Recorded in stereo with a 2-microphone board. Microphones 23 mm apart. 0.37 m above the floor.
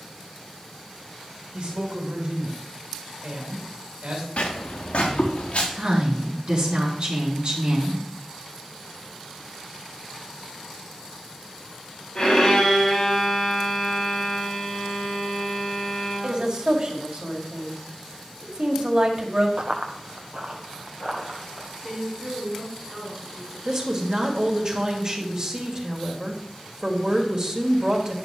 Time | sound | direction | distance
1.5 | a man speaking | 60° right (ahead or behind) | 2.5 m
4.4 | footsteps | 70° left (ahead or behind) | 1.7 m
5.7 | a woman speaking | 40° right (ahead or behind) | 3.5 m
12.2 | a violin | 35° left (ahead or behind) | 2 m
16.2 | a woman speaking | 50° right (ahead or behind) | 2 m
19.6 | running footsteps | 50° right (ahead or behind) | 0.7 m
21.8 | a woman speaking | 20° right (ahead or behind) | 3.5 m
23.6 | a woman speaking | 35° right (ahead or behind) | 1.7 m